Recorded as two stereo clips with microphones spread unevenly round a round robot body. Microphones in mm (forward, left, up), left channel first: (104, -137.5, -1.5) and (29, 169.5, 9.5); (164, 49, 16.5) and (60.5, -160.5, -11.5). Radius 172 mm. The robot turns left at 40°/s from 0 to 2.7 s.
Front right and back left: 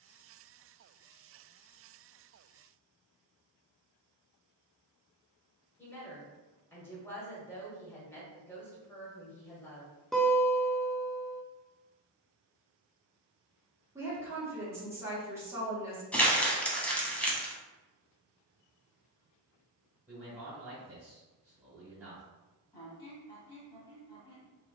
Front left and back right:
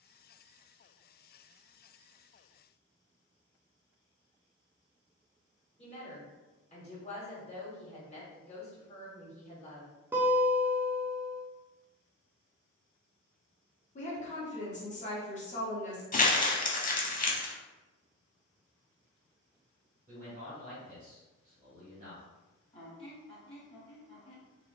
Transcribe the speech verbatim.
He met her, and it was as though he had met the ghost of her whom he had loved. We had confidence in Cypher's solemnness. We went on like this, slowly enough.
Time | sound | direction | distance
5.8 | a woman speaking | 5° left | 1.8 m
10.1 | a guitar | 160° right | 0.5 m
13.9 | a woman speaking | 25° left | 1.4 m
16.1 | crumpling | 10° left | 0.9 m
20.1 | a man speaking | 170° right | 1.8 m
22.7 | a squeak | straight ahead | 1.9 m